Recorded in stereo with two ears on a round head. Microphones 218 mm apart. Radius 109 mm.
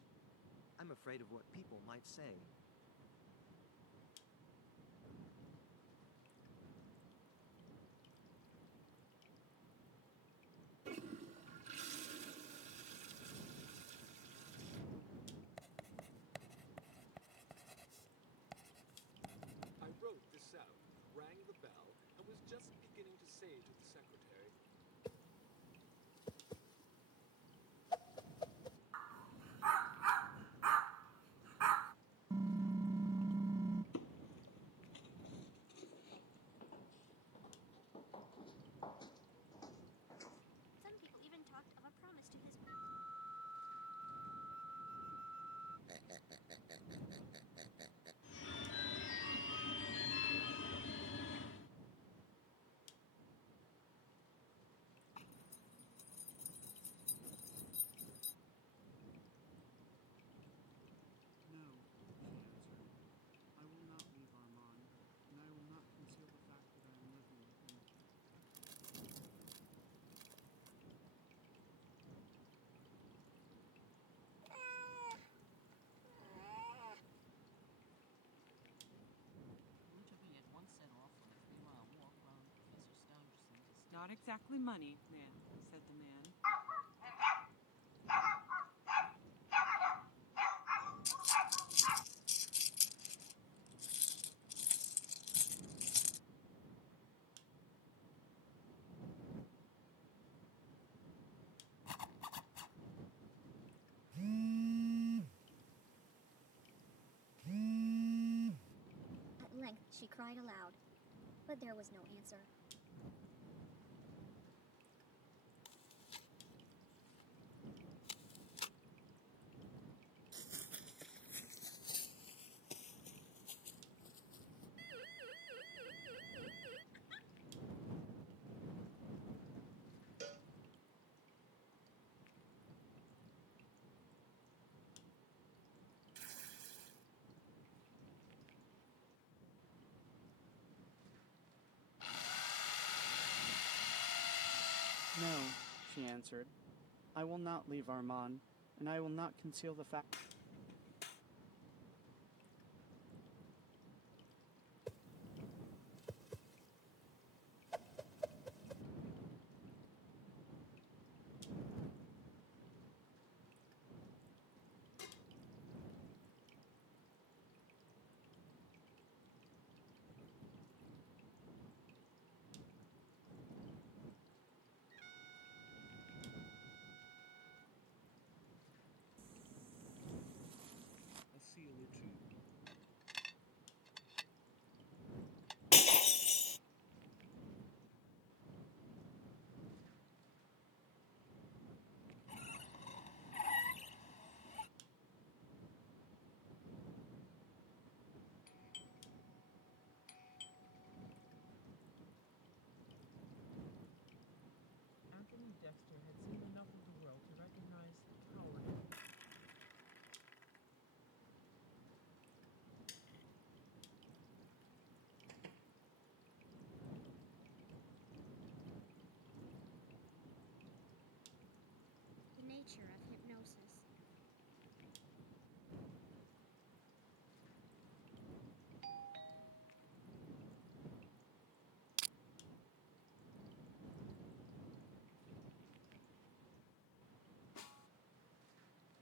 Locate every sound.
0.8 s a man speaking: 60° left (ahead or behind)
10.8 s a toilet flushing: 30° right (ahead or behind)
15.6 s writing: centre (ahead or behind)
19.8 s a man speaking: 40° right (ahead or behind)
25.1 s a whoosh: 15° left (ahead or behind)
28.9 s a dog barking: 70° right (ahead or behind)
32.3 s typing on a keyboard: 15° right (ahead or behind)
33.9 s footsteps: 55° left (ahead or behind); by 40.4 s 15° left (ahead or behind)
40.8 s a woman speaking: 75° left (ahead or behind)
42.7 s a flute: 65° left (ahead or behind)
45.9 s a squeak: 20° right (ahead or behind)
48.2 s a phone ringing: 50° left (ahead or behind)
55.2 s a zipper: 25° left (ahead or behind)
61.5 s a man speaking: 20° right (ahead or behind)
68.4 s a crack: 15° right (ahead or behind)
74.4 s a cat meowing: 20° right (ahead or behind)
79.9 s a woman speaking: 85° right
83.9 s a woman speaking: 70° left (ahead or behind)
86.4 s a dog barking: 70° left (ahead or behind)
91.0 s a dropped coin: 30° left (ahead or behind)
101.9 s a zipper: 85° left
104.1 s a phone buzzing: 30° right (ahead or behind)
109.4 s a woman speaking: 15° right (ahead or behind)
115.7 s chewing: 25° left (ahead or behind)
120.3 s running footsteps: 15° right (ahead or behind); by 124.7 s 35° left (ahead or behind)
124.8 s a siren: 40° right (ahead or behind); by 126.8 s 30° right (ahead or behind)
126.9 s a giggle: 50° left (ahead or behind)
130.2 s a cowbell: 30° right (ahead or behind)
136.2 s tearing paper: 50° right (ahead or behind)
142.0 s a drill: 85° left
145.1 s a man speaking: 20° right (ahead or behind)
150.1 s a gunshot: 40° left (ahead or behind)
154.9 s a whoosh: centre (ahead or behind)
165.0 s dishes clattering: 80° left
174.9 s a trumpet: 85° right
179.2 s crumpling: 20° right (ahead or behind)
181.3 s a man speaking: 30° left (ahead or behind)
182.7 s a dropped coin: centre (ahead or behind)
185.7 s breaking glass: 25° left (ahead or behind)
192.3 s a squeak: 30° left (ahead or behind)
198.5 s a doorbell: 35° left (ahead or behind)
205.1 s a woman speaking: 55° left (ahead or behind)
208.9 s a rattle: 10° left (ahead or behind)
212.9 s frying: 40° left (ahead or behind)
215.3 s a door slam: 90° right
222.4 s a woman speaking: 70° right (ahead or behind)
228.8 s a doorbell: 65° right (ahead or behind)
232.0 s crushing: 85° right
237.6 s a snare drum: 70° left (ahead or behind)